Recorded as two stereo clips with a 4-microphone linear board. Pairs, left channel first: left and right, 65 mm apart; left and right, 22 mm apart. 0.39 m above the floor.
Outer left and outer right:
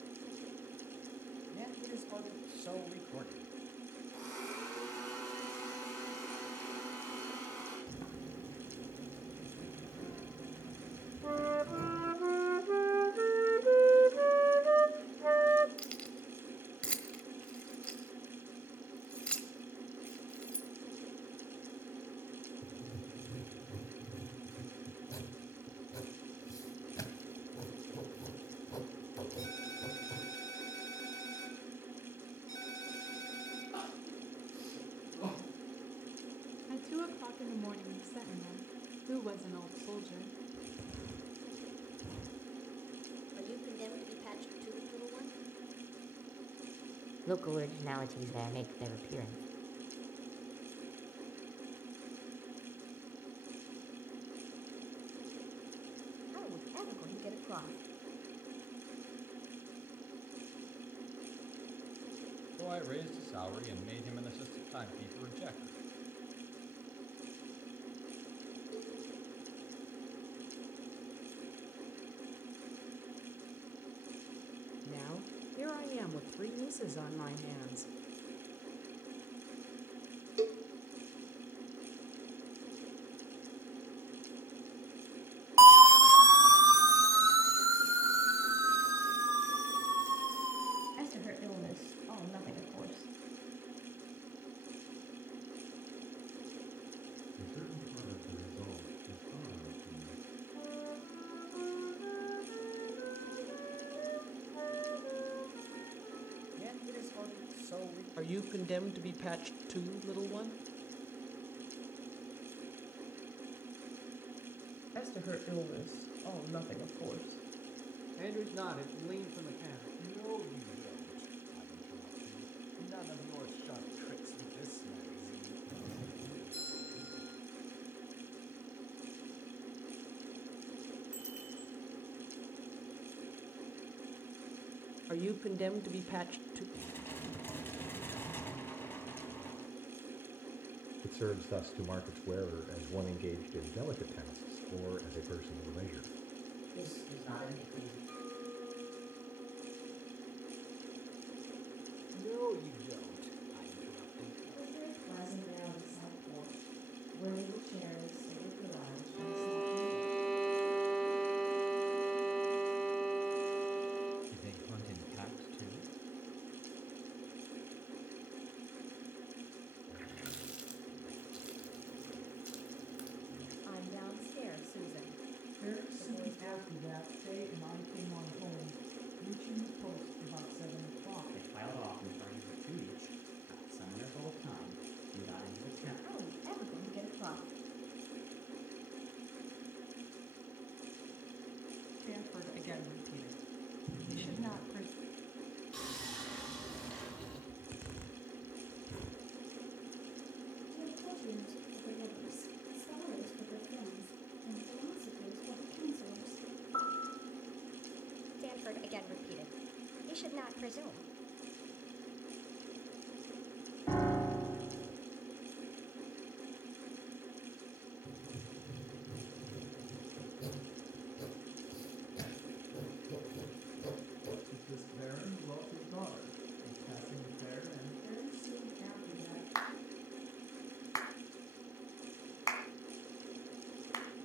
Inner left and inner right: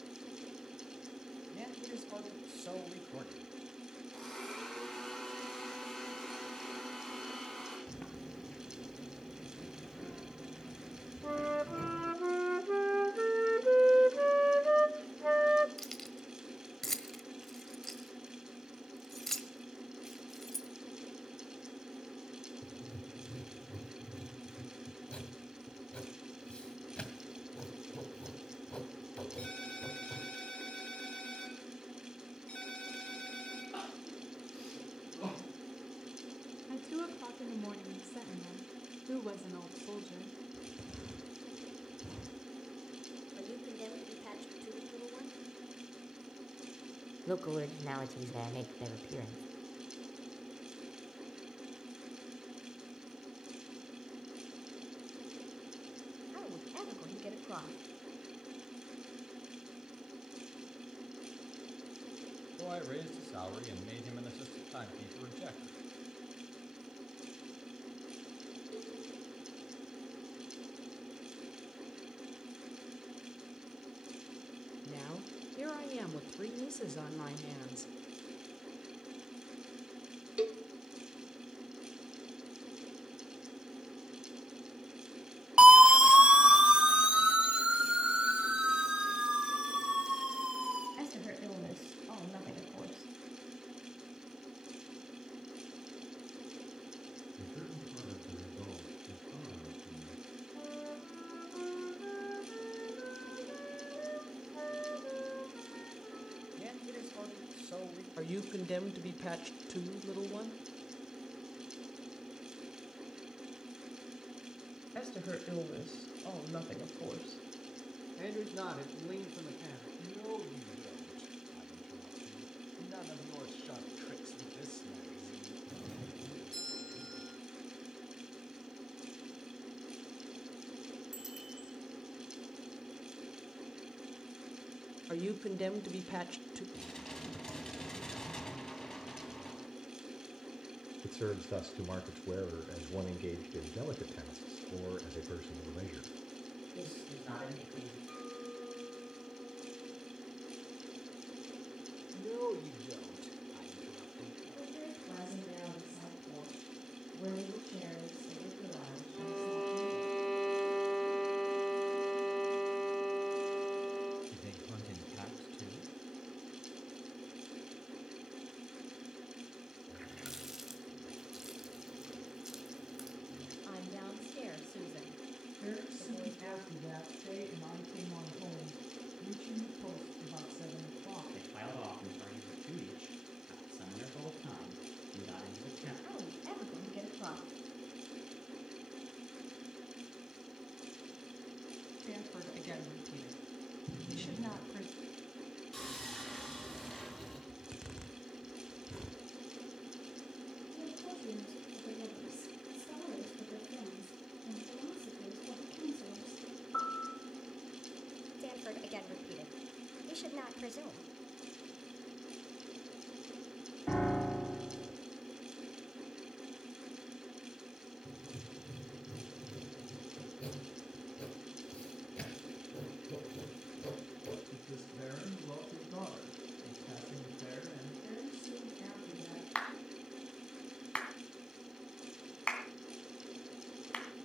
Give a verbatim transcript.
Navigator's orbit so recorded. Two o'clock in the morning, Sentinel, who was an old soldier. Are you condemned to be patched too, little one? Local originalities there make their appearance. How are we ever going to get across? So I raised his salary and made him an assistant timekeeper and checker. Now, here I am with three nieces on my hands. As to her illness, oh, nothing, of course. A certain part of the result is far from me. So are you condemned to be patched too, little one? As to her illness, oh, nothing, of course. Andrews nodded and leaned from the camera. No, you don't, I interrupted. None of your sharp tricks with this magazine. Are you condemned to be patched too? It serves thus to mark its wearer as one engaged in delicate tasks or as a person of leisure. This is not indicated. No, you don't, I interrupted. It was very pleasant around the side porch, where little chairs, a wicker lounge, and a small table. Do they hunt in packs too? Downstairs, Susan. Very soon after that, Faye and I came on home, reaching the post about seven o'clock. They filed off and started for two each, got some in their whole time, and got into the tent. How are we ever going to get across? Stanford again repeated. You should not pre- Their pleasures for their lovers, scholars for their friends, and philosophers for their counselors. Stanford again repeated. You should not presume. It's this Baron loved his daughter, and passing the fair, and very soon after that.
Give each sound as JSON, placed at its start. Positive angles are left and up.
{"t": 1.5, "sound": "a man speaking", "side_deg": -60, "distance_m": 2.5}
{"t": 4.1, "sound": "a blender", "side_deg": 30, "distance_m": 8.0}
{"t": 7.9, "sound": "a sliding door", "side_deg": 85, "distance_m": 1.8}
{"t": 11.2, "sound": "a flute", "side_deg": -40, "distance_m": 0.6}
{"t": 15.8, "sound": "keys jangling", "side_deg": 20, "distance_m": 1.4}
{"t": 22.6, "sound": "writing", "side_deg": 65, "distance_m": 2.0}
{"t": 29.4, "sound": "a ringtone", "side_deg": 75, "distance_m": 4.5}
{"t": 33.7, "sound": "crying", "side_deg": 65, "distance_m": 9.0}
{"t": 36.7, "sound": "a woman speaking", "side_deg": -10, "distance_m": 1.1}
{"t": 40.5, "sound": "a zipper", "side_deg": -30, "distance_m": 4.5}
{"t": 43.4, "sound": "a woman speaking", "side_deg": -10, "distance_m": 1.7}
{"t": 47.3, "sound": "a woman speaking", "side_deg": 10, "distance_m": 0.8}
{"t": 56.3, "sound": "a woman speaking", "side_deg": -55, "distance_m": 1.3}
{"t": 62.6, "sound": "a man speaking", "side_deg": -15, "distance_m": 2.5}
{"t": 68.7, "sound": "a cowbell", "side_deg": 60, "distance_m": 8.0}
{"t": 74.8, "sound": "a woman speaking", "side_deg": 40, "distance_m": 1.1}
{"t": 80.4, "sound": "a cowbell", "side_deg": -60, "distance_m": 1.0}
{"t": 85.6, "sound": "a siren", "side_deg": -50, "distance_m": 2.5}
{"t": 91.0, "sound": "a woman speaking", "side_deg": -15, "distance_m": 2.5}
{"t": 97.4, "sound": "a man speaking", "side_deg": 40, "distance_m": 5.0}
{"t": 100.5, "sound": "a flute", "side_deg": 60, "distance_m": 2.5}
{"t": 106.6, "sound": "a man speaking", "side_deg": -55, "distance_m": 1.8}
{"t": 108.2, "sound": "a woman speaking", "side_deg": -5, "distance_m": 1.2}
{"t": 115.0, "sound": "a woman speaking", "side_deg": 45, "distance_m": 2.0}
{"t": 118.2, "sound": "a man speaking", "side_deg": -20, "distance_m": 1.4}
{"t": 120.0, "sound": "a man speaking", "side_deg": 35, "distance_m": 2.5}
{"t": 125.7, "sound": "a doorbell", "side_deg": 35, "distance_m": 8.5}
{"t": 131.1, "sound": "a bicycle bell", "side_deg": -15, "distance_m": 6.0}
{"t": 135.1, "sound": "a woman speaking", "side_deg": -30, "distance_m": 0.9}
{"t": 136.7, "sound": "dishes clattering", "side_deg": 35, "distance_m": 1.7}
{"t": 141.0, "sound": "a man speaking", "side_deg": -30, "distance_m": 1.2}
{"t": 146.8, "sound": "a man speaking", "side_deg": 65, "distance_m": 9.0}
{"t": 148.1, "sound": "a clink", "side_deg": -15, "distance_m": 4.0}
{"t": 152.1, "sound": "a man speaking", "side_deg": -30, "distance_m": 1.0}
{"t": 154.4, "sound": "a woman speaking", "side_deg": 60, "distance_m": 5.5}
{"t": 159.1, "sound": "a violin", "side_deg": 0, "distance_m": 0.6}
{"t": 164.3, "sound": "a man speaking", "side_deg": 20, "distance_m": 1.8}
{"t": 169.9, "sound": "a running tap", "side_deg": -15, "distance_m": 1.5}
{"t": 173.7, "sound": "a woman speaking", "side_deg": 45, "distance_m": 2.0}
{"t": 175.6, "sound": "a woman speaking", "side_deg": -25, "distance_m": 3.5}
{"t": 181.3, "sound": "a man speaking", "side_deg": -50, "distance_m": 5.5}
{"t": 186.0, "sound": "a woman speaking", "side_deg": -50, "distance_m": 2.0}
{"t": 192.0, "sound": "a woman speaking", "side_deg": 25, "distance_m": 2.5}
{"t": 193.9, "sound": "an explosion", "side_deg": 0, "distance_m": 2.0}
{"t": 195.7, "sound": "sawing", "side_deg": 20, "distance_m": 8.5}
{"t": 197.5, "sound": "a zipper", "side_deg": 35, "distance_m": 1.4}
{"t": 200.7, "sound": "a woman speaking", "side_deg": 40, "distance_m": 8.5}
{"t": 206.7, "sound": "a piano", "side_deg": 85, "distance_m": 6.5}
{"t": 208.4, "sound": "a woman speaking", "side_deg": -15, "distance_m": 1.4}
{"t": 213.9, "sound": "a piano", "side_deg": 60, "distance_m": 4.0}
{"t": 218.1, "sound": "writing", "side_deg": 85, "distance_m": 4.0}
{"t": 224.5, "sound": "a man speaking", "side_deg": 45, "distance_m": 3.5}
{"t": 228.0, "sound": "a woman speaking", "side_deg": 45, "distance_m": 7.5}
{"t": 229.6, "sound": "a clap", "side_deg": 70, "distance_m": 2.5}